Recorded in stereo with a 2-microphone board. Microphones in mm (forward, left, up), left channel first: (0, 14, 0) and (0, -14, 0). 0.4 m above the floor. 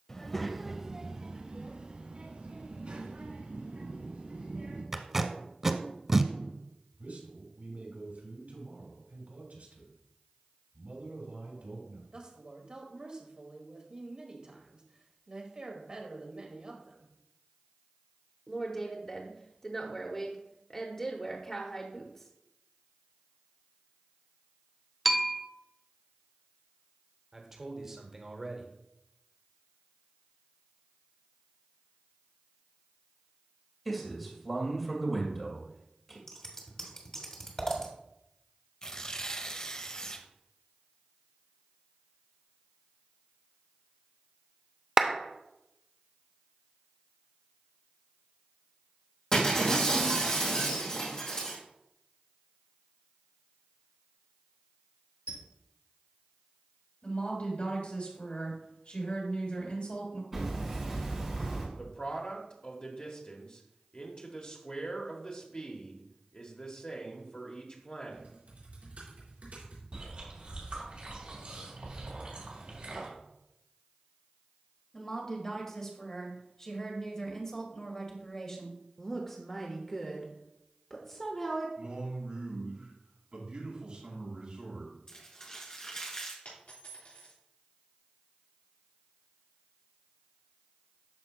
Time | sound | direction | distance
0.1 | a child speaking | 25° left (ahead or behind) | 0.8 m
4.9 | tape being pulled | 15° right (ahead or behind) | 0.6 m
6.9 | a man speaking | 70° right (ahead or behind) | 3.5 m
12.1 | a man speaking | 30° right (ahead or behind) | 1.5 m
18.5 | a woman speaking | 20° left (ahead or behind) | 0.8 m
25.1 | a bell | centre (ahead or behind) | 0.8 m
27.3 | a man speaking | 15° right (ahead or behind) | 1.0 m
33.9 | a man speaking | 5° left (ahead or behind) | 2.5 m
36.3 | scissors | 20° left (ahead or behind) | 1.4 m
38.8 | tearing paper | 30° left (ahead or behind) | 0.6 m
45.0 | a clap | 15° right (ahead or behind) | 0.6 m
49.3 | breaking glass | 30° left (ahead or behind) | 3 m
55.3 | a squeak | 55° right (ahead or behind) | 1.3 m
57.0 | a woman speaking | 55° left (ahead or behind) | 3 m
60.3 | hammering | 5° right (ahead or behind) | 2.5 m
61.8 | a man speaking | 45° left (ahead or behind) | 1.0 m
68.1 | typing on a keyboard | 60° right (ahead or behind) | 4 m
69.9 | chewing | 45° right (ahead or behind) | 2.5 m
74.9 | a woman speaking | 25° left (ahead or behind) | 1.7 m
79.0 | a woman speaking | 15° left (ahead or behind) | 0.9 m
81.8 | a man speaking | 40° right (ahead or behind) | 3 m
85.1 | crumpling | 30° left (ahead or behind) | 1.9 m
86.5 | a dropped coin | 75° left (ahead or behind) | 3 m